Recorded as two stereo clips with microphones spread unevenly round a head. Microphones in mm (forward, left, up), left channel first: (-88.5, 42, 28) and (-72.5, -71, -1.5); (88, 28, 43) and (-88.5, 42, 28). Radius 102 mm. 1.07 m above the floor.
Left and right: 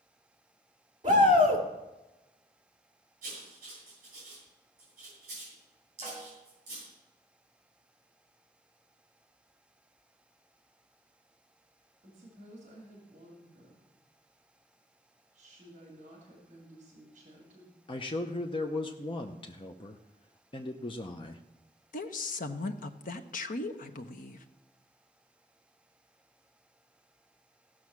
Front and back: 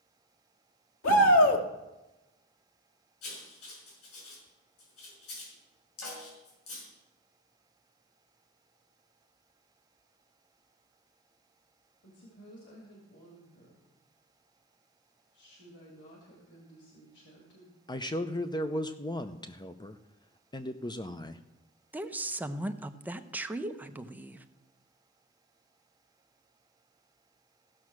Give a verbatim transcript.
suppose I had won her. Should I not have been disenchanted? I showed her there was one to help her, and it was I. There's someone up that tree, I believe.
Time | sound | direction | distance
1.0 | a shout | 20° right | 2 m
3.2 | writing | 20° right | 6.5 m
6.0 | a snare drum | 5° right | 3 m
12.0 | a woman speaking | 40° right | 2.5 m
17.9 | a man speaking | 55° left | 0.6 m
21.9 | a woman speaking | 95° left | 0.9 m